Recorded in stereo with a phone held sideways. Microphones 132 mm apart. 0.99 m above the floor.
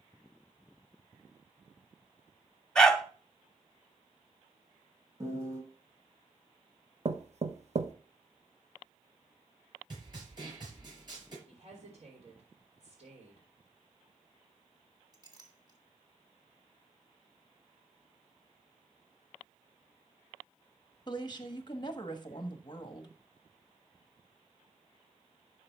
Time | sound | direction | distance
2.8 | a dog barking | 5° left (ahead or behind) | 0.9 m
5.2 | a piano | 25° right (ahead or behind) | 2 m
7.0 | knocking | 55° right (ahead or behind) | 0.8 m
9.9 | a snare drum | 35° right (ahead or behind) | 5.5 m
11.5 | a woman speaking | 55° right (ahead or behind) | 3.5 m
15.1 | a clink | 30° right (ahead or behind) | 1.5 m
21.1 | a woman speaking | 35° left (ahead or behind) | 1.2 m